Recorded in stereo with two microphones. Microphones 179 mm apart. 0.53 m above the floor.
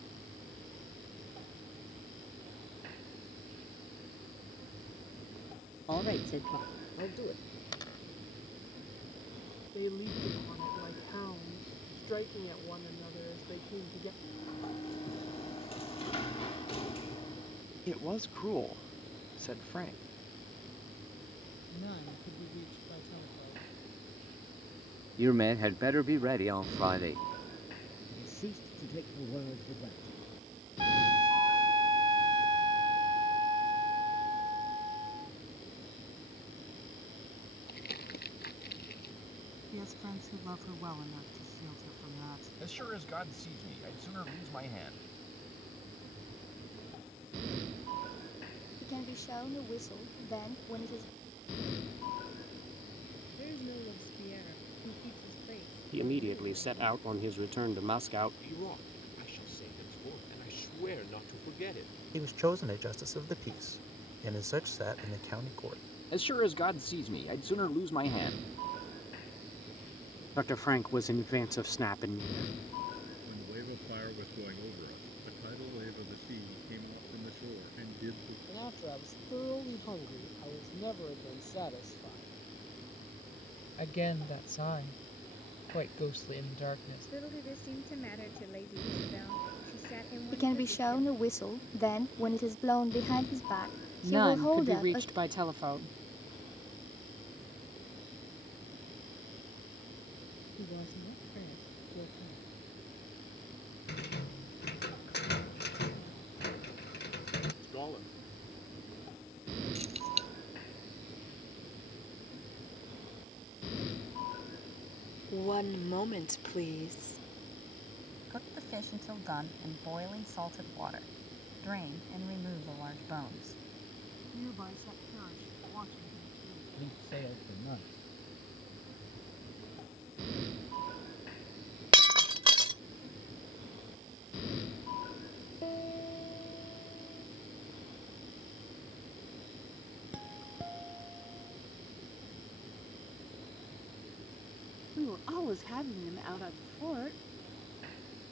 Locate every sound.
5.9 s a woman speaking: 25° left (ahead or behind); by 7.4 s 60° left (ahead or behind)
7.7 s a dropped coin: 25° left (ahead or behind)
9.7 s a woman speaking: 25° left (ahead or behind)
14.2 s a sliding door: 30° left (ahead or behind)
17.9 s a woman speaking: 5° left (ahead or behind)
21.7 s a woman speaking: 75° left (ahead or behind)
25.2 s a man speaking: 20° right (ahead or behind)
28.1 s a man speaking: 15° left (ahead or behind)
30.8 s a trumpet: 30° right (ahead or behind)
37.7 s crumpling: 60° left (ahead or behind)
39.7 s a woman speaking: 15° right (ahead or behind)
42.6 s a man speaking: centre (ahead or behind)
48.8 s a woman speaking: 15° left (ahead or behind)
53.4 s a woman speaking: 45° left (ahead or behind)
55.9 s a man speaking: 30° right (ahead or behind)
58.4 s a man speaking: 50° left (ahead or behind)
62.1 s a man speaking: 15° right (ahead or behind)
66.1 s a man speaking: 30° left (ahead or behind)
70.4 s a man speaking: 20° left (ahead or behind)
73.3 s a man speaking: 60° right (ahead or behind)
78.5 s a man speaking: 20° left (ahead or behind)
83.8 s a woman speaking: 45° left (ahead or behind)
87.1 s a woman speaking: 10° left (ahead or behind)
90.3 s a woman speaking: 15° left (ahead or behind)
94.0 s a woman speaking: 25° right (ahead or behind)
100.6 s a woman speaking: 85° left
103.9 s a rattle: 65° left (ahead or behind)
107.6 s a man speaking: 25° left (ahead or behind)
109.8 s keys jangling: 35° right (ahead or behind)
115.3 s a woman speaking: 40° left (ahead or behind)
118.3 s a woman speaking: 15° right (ahead or behind)
124.3 s a woman speaking: 10° right (ahead or behind)
126.8 s a man speaking: 70° left (ahead or behind)
131.9 s breaking glass: 30° right (ahead or behind)
135.6 s a piano: 45° left (ahead or behind)
140.1 s a doorbell: 5° right (ahead or behind)
145.0 s a woman speaking: 5° right (ahead or behind)